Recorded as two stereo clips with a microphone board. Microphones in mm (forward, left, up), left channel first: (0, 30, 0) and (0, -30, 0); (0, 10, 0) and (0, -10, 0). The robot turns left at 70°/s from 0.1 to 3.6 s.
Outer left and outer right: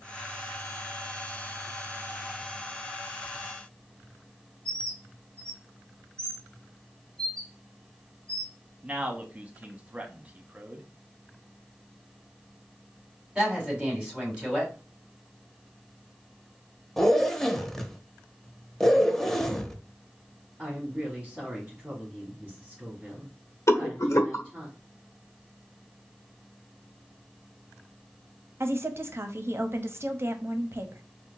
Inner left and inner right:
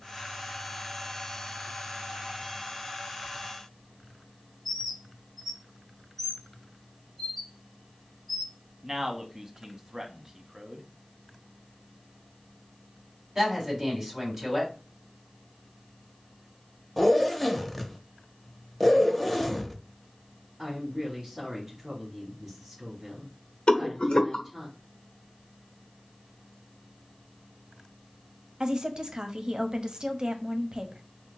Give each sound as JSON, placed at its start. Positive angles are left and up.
{"t": 4.7, "sound": "a bird", "side_deg": 20, "distance_m": 1.0}
{"t": 8.8, "sound": "a man speaking", "side_deg": -20, "distance_m": 0.9}
{"t": 13.3, "sound": "a woman speaking", "side_deg": -15, "distance_m": 2.5}
{"t": 17.0, "sound": "a zipper", "side_deg": 5, "distance_m": 0.6}
{"t": 20.6, "sound": "a woman speaking", "side_deg": -20, "distance_m": 2.0}
{"t": 23.7, "sound": "a rattle", "side_deg": 60, "distance_m": 1.0}
{"t": 28.6, "sound": "a woman speaking", "side_deg": -45, "distance_m": 0.6}